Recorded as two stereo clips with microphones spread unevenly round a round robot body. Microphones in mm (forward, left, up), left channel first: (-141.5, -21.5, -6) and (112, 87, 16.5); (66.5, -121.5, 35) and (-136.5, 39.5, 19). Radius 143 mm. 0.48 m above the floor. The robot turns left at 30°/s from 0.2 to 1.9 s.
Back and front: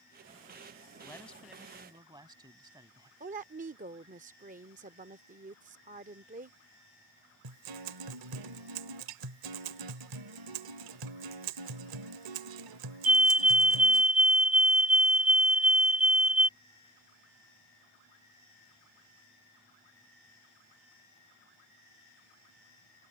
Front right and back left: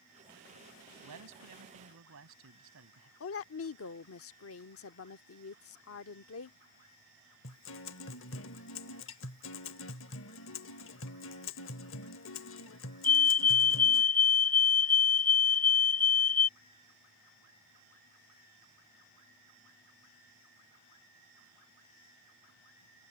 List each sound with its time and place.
1.0 s a man speaking: 125° left; by 3.1 s 100° left
3.2 s a woman speaking: 35° right
7.4 s a guitar: 10° left
13.0 s a fire alarm: 40° left